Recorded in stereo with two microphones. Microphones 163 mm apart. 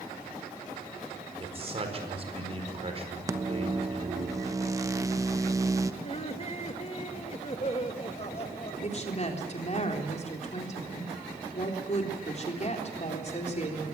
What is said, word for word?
Yet such has been the impression conveyed to you. If she meant to marry Mister Twentyman, what good could she get by associating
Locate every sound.
1.4 s a man speaking: 35° right (ahead or behind), 4.5 m
3.3 s a microwave: 20° right (ahead or behind), 1.0 m
6.0 s laughter: 40° left (ahead or behind), 2.5 m
8.8 s a woman speaking: 45° left (ahead or behind), 3.5 m